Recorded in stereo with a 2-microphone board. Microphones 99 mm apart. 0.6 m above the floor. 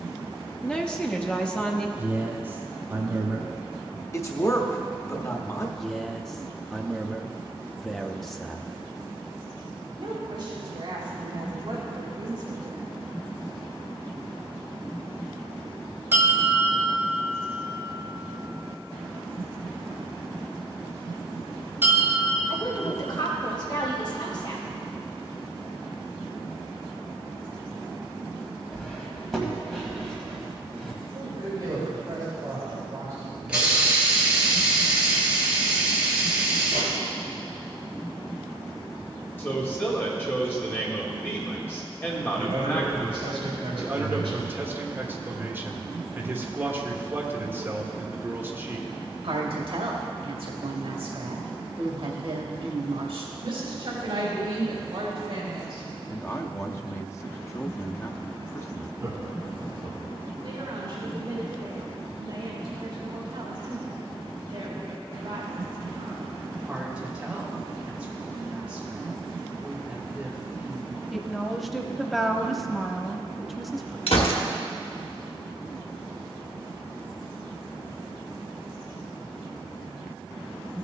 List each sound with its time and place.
0.6 s a woman speaking: 10° left (ahead or behind), 0.7 m
2.0 s a man speaking: 20° right (ahead or behind), 0.9 m
4.1 s a man speaking: 30° left (ahead or behind), 1.0 m
5.8 s a man speaking: 5° left (ahead or behind), 0.7 m
9.9 s a woman speaking: 50° right (ahead or behind), 4 m
16.1 s a bell: 20° right (ahead or behind), 1.3 m
22.5 s a woman speaking: 50° left (ahead or behind), 3 m
28.7 s cutlery clinking: 5° left (ahead or behind), 1.8 m
31.0 s a man speaking: 40° right (ahead or behind), 3 m
33.5 s a hiss: 10° right (ahead or behind), 2.5 m
39.4 s a man speaking: 20° left (ahead or behind), 1.8 m
42.4 s a man speaking: 60° right (ahead or behind), 4 m
43.8 s a man speaking: 20° right (ahead or behind), 1.2 m
49.2 s a woman speaking: 70° right (ahead or behind), 2 m
53.4 s a woman speaking: 60° right (ahead or behind), 3 m
56.1 s a man speaking: 25° left (ahead or behind), 0.6 m
59.0 s laughter: 30° right (ahead or behind), 4 m
60.4 s a woman speaking: 55° right (ahead or behind), 1.8 m
66.7 s a woman speaking: 10° right (ahead or behind), 2.5 m
71.1 s a woman speaking: centre (ahead or behind), 0.8 m
74.1 s a gunshot: 75° left (ahead or behind), 1.1 m